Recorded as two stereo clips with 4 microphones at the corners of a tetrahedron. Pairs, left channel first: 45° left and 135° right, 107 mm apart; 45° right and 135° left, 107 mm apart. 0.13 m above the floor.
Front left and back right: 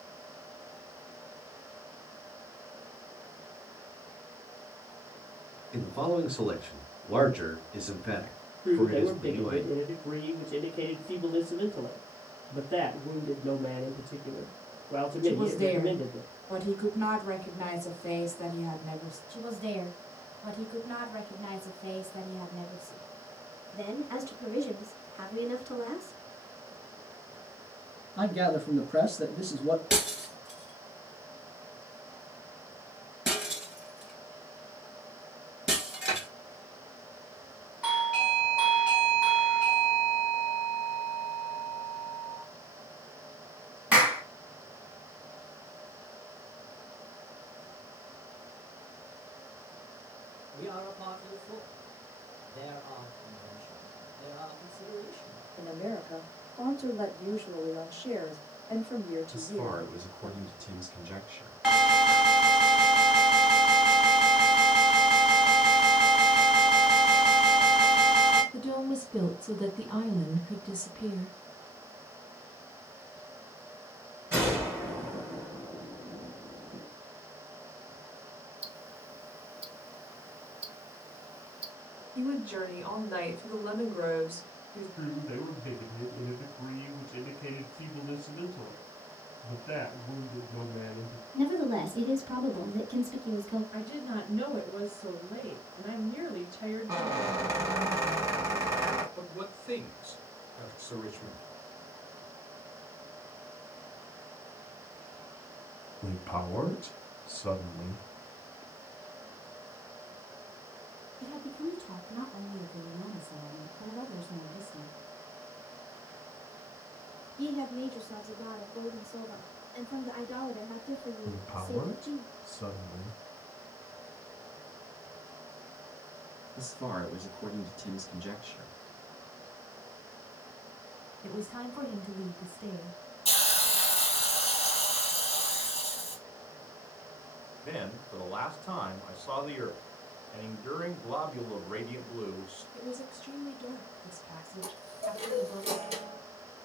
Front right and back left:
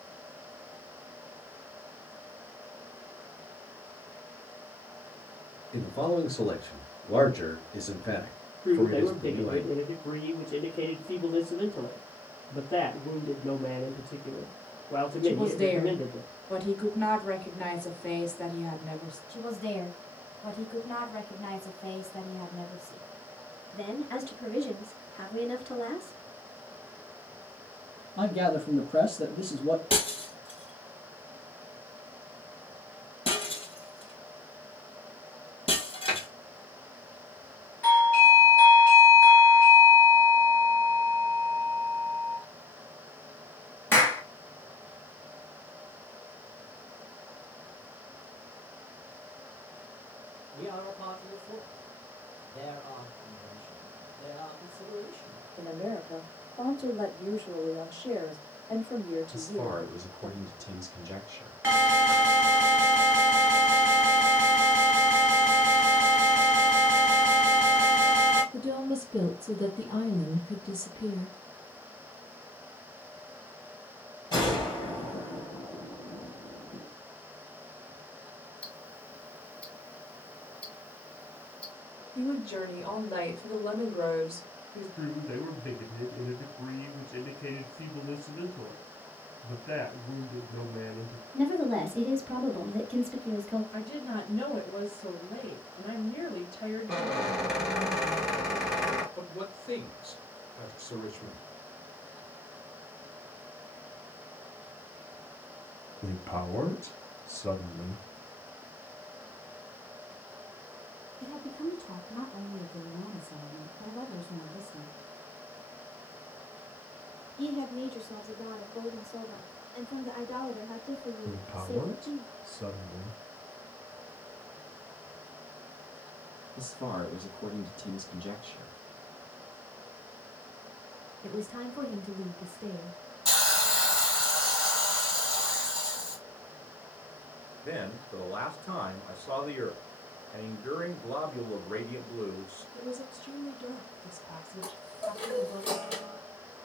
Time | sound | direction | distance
5.7 | a man speaking | 60° right | 1.4 m
8.6 | a man speaking | 95° right | 2.0 m
15.2 | a woman speaking | 120° right | 1.5 m
19.3 | a woman speaking | 95° right | 2.5 m
23.7 | a woman speaking | 95° right | 1.4 m
28.2 | a man speaking | 60° right | 2 m
29.9 | breaking glass | 50° right | 1.3 m
36.1 | a snare drum | 85° right | 2 m
37.8 | a doorbell | 80° right | 2 m
43.9 | a clap | 75° right | 1.4 m
50.5 | a man speaking | 110° right | 2 m
55.6 | a woman speaking | 90° right | 1.8 m
59.3 | a man speaking | 175° left | 1.2 m
61.6 | an alarm | 145° left | 1.5 m
68.5 | a woman speaking | 55° right | 2 m
74.3 | a gunshot | 75° right | 2.5 m
78.6 | ticking | 120° right | 0.6 m
82.2 | a woman speaking | 75° right | 1.8 m
85.0 | a man speaking | 10° right | 1.4 m
91.3 | a woman speaking | 125° right | 1.5 m
93.7 | a woman speaking | 100° right | 2 m
96.9 | a squeak | 145° right | 1.1 m
99.2 | a man speaking | 80° right | 1.7 m
106.0 | a man speaking | 10° right | 1.2 m
111.2 | a woman speaking | 105° right | 2.5 m
117.4 | a woman speaking | 95° right | 1.9 m
121.2 | a man speaking | 85° left | 1.2 m
126.6 | a man speaking | 65° right | 3 m
131.2 | a woman speaking | 175° left | 1.2 m
133.2 | a hiss | 55° left | 0.9 m
137.7 | a man speaking | 25° right | 1.1 m
142.7 | a woman speaking | 70° right | 2.5 m
144.6 | a chime | 125° right | 1.1 m